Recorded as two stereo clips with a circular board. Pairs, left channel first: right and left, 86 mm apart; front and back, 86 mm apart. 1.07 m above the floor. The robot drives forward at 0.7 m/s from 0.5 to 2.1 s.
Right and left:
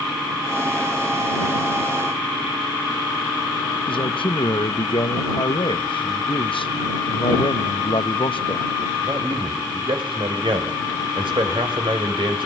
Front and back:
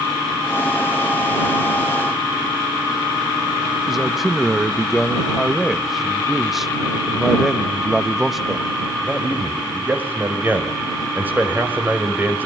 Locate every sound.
3.9 s a man speaking: 90° right, 1.1 m
9.0 s a man speaking: 110° left, 5.5 m